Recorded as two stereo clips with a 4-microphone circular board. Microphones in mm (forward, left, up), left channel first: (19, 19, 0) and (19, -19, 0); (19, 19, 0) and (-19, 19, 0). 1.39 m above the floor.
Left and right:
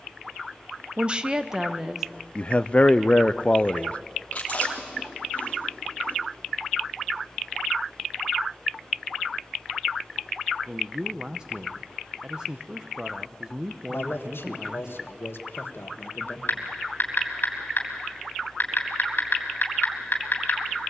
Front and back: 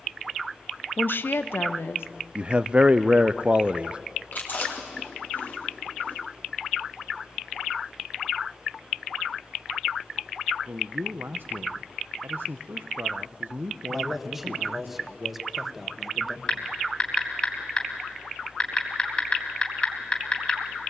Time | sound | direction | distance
1.0 | a woman speaking | 30° right | 0.7 m
2.4 | a man speaking | 130° left | 0.5 m
4.3 | chewing | 35° left | 2.5 m
10.7 | a man speaking | 160° right | 0.8 m
13.9 | a man speaking | 95° left | 1.6 m
16.5 | typing on a keyboard | 60° left | 3 m